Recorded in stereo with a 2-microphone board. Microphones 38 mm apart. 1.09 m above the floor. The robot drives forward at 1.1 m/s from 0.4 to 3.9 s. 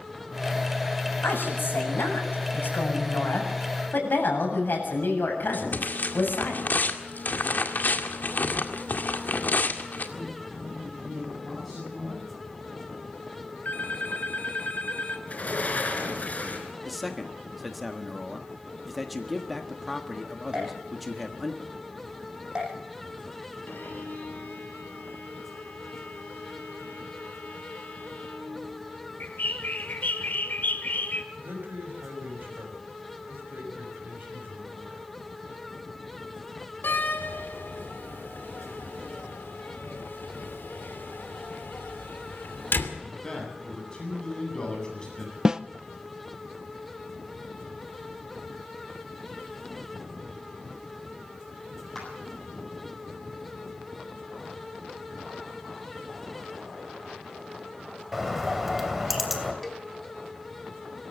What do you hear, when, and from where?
1.2 s a woman speaking: 85° left, 7 m; by 6.5 s 75° left (ahead or behind), 7 m
5.5 s tearing paper: 60° left (ahead or behind), 1.9 m
10.2 s a woman speaking: centre (ahead or behind), 8.5 m
13.7 s a phone ringing: 55° left (ahead or behind), 2.5 m
15.3 s a sliding door: 40° left (ahead or behind), 3.5 m
16.9 s a man speaking: centre (ahead or behind), 1.4 m
20.5 s a pop: 25° right (ahead or behind), 10 m
23.7 s a violin: 60° left (ahead or behind), 6 m
29.2 s a bird: 60° left (ahead or behind), 1.4 m
31.4 s a man speaking: 70° right (ahead or behind), 5.5 m
36.8 s a door slam: 75° left (ahead or behind), 2.5 m
43.0 s a man speaking: 20° left (ahead or behind), 8.5 m
45.5 s a snare drum: 20° right (ahead or behind), 0.6 m
52.0 s a clap: 5° left (ahead or behind), 8.5 m
58.1 s a bird: 5° right (ahead or behind), 2.5 m
59.6 s a cowbell: centre (ahead or behind), 1.7 m